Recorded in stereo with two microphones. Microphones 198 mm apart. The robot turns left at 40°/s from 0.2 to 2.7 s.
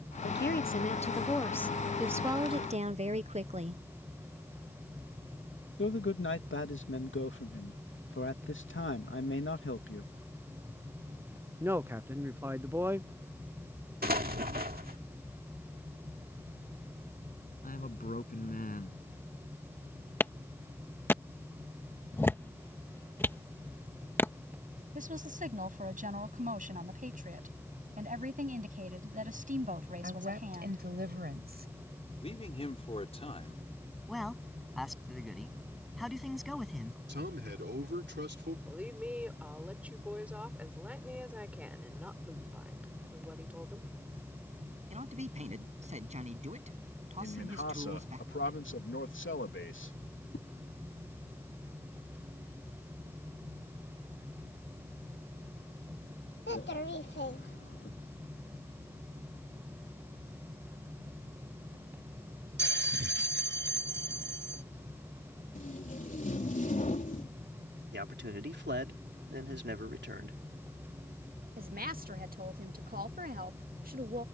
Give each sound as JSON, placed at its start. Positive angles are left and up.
{"t": 0.2, "sound": "a woman speaking", "azimuth_deg": 65}
{"t": 5.8, "sound": "a man speaking", "side_deg": 80}
{"t": 11.6, "sound": "a man speaking", "side_deg": -10}
{"t": 14.0, "sound": "an explosion", "side_deg": -50}
{"t": 17.6, "sound": "a man speaking", "side_deg": 45}
{"t": 20.2, "sound": "a clap", "side_deg": 10}
{"t": 24.9, "sound": "a woman speaking", "side_deg": -40}
{"t": 30.0, "sound": "a woman speaking", "side_deg": -50}
{"t": 32.2, "sound": "a man speaking", "side_deg": 30}
{"t": 34.1, "sound": "a man speaking", "side_deg": 0}
{"t": 37.1, "sound": "a man speaking", "side_deg": -60}
{"t": 38.7, "sound": "a woman speaking", "side_deg": -5}
{"t": 44.9, "sound": "a man speaking", "side_deg": -35}
{"t": 47.2, "sound": "a man speaking", "side_deg": 80}
{"t": 50.3, "sound": "a whoosh", "side_deg": 60}
{"t": 56.5, "sound": "a child speaking", "side_deg": 65}
{"t": 62.6, "sound": "a bell", "side_deg": -65}
{"t": 65.5, "sound": "tape being pulled", "side_deg": 40}
{"t": 67.9, "sound": "a man speaking", "side_deg": -60}
{"t": 71.6, "sound": "a woman speaking", "side_deg": -50}